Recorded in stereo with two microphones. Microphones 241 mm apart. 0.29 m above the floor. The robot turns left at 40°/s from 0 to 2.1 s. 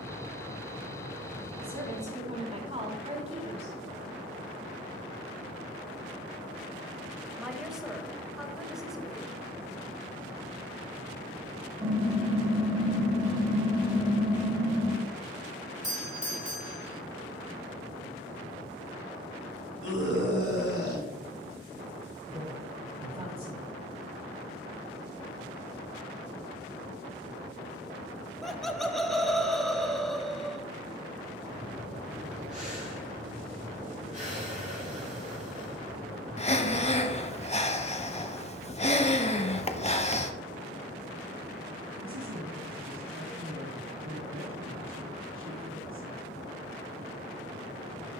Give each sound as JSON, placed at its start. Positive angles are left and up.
{"t": 1.6, "sound": "a woman speaking", "side_deg": -40, "distance_m": 2.5}
{"t": 7.4, "sound": "a woman speaking", "side_deg": 0, "distance_m": 1.3}
{"t": 11.8, "sound": "typing on a keyboard", "side_deg": -20, "distance_m": 1.5}
{"t": 15.8, "sound": "a doorbell", "side_deg": -30, "distance_m": 3.0}
{"t": 19.8, "sound": "a scream", "side_deg": 65, "distance_m": 3.5}
{"t": 22.3, "sound": "a woman speaking", "side_deg": -20, "distance_m": 2.5}
{"t": 28.4, "sound": "laughter", "side_deg": 0, "distance_m": 1.0}
{"t": 31.4, "sound": "breathing", "side_deg": -30, "distance_m": 4.0}
{"t": 36.4, "sound": "breathing", "side_deg": 25, "distance_m": 0.7}
{"t": 42.0, "sound": "a woman speaking", "side_deg": -60, "distance_m": 3.0}